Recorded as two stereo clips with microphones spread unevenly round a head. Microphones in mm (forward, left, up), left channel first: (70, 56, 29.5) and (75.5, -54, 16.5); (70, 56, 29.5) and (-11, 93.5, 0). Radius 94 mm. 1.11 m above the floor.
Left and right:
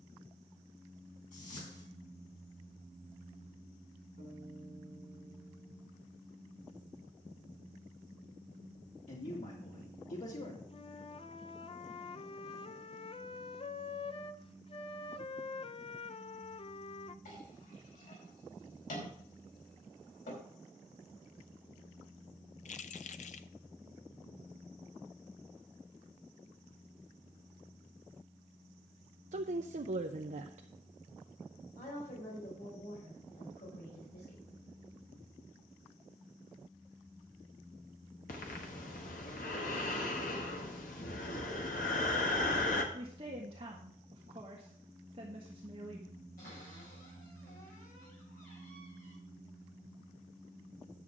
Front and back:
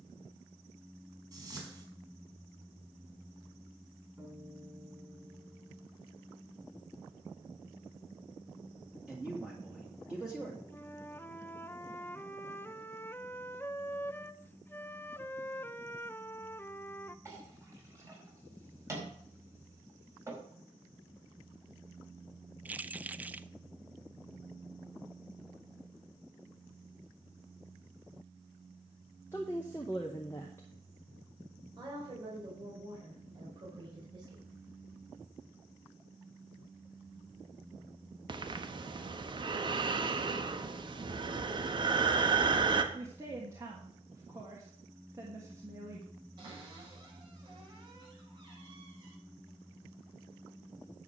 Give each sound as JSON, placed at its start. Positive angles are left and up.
{"t": 1.3, "sound": "a whoosh", "azimuth_deg": 105, "distance_m": 4.5}
{"t": 4.2, "sound": "a guitar", "azimuth_deg": 95, "distance_m": 7.0}
{"t": 9.1, "sound": "a man speaking", "azimuth_deg": 80, "distance_m": 2.5}
{"t": 10.7, "sound": "a flute", "azimuth_deg": 50, "distance_m": 0.6}
{"t": 17.2, "sound": "a clink", "azimuth_deg": 95, "distance_m": 4.5}
{"t": 22.6, "sound": "keys jangling", "azimuth_deg": 80, "distance_m": 0.6}
{"t": 29.3, "sound": "a woman speaking", "azimuth_deg": -105, "distance_m": 0.6}
{"t": 31.8, "sound": "a woman speaking", "azimuth_deg": 115, "distance_m": 4.0}
{"t": 38.3, "sound": "breathing", "azimuth_deg": 120, "distance_m": 1.3}
{"t": 42.9, "sound": "a woman speaking", "azimuth_deg": -140, "distance_m": 1.3}
{"t": 46.4, "sound": "a cupboard door", "azimuth_deg": 120, "distance_m": 7.0}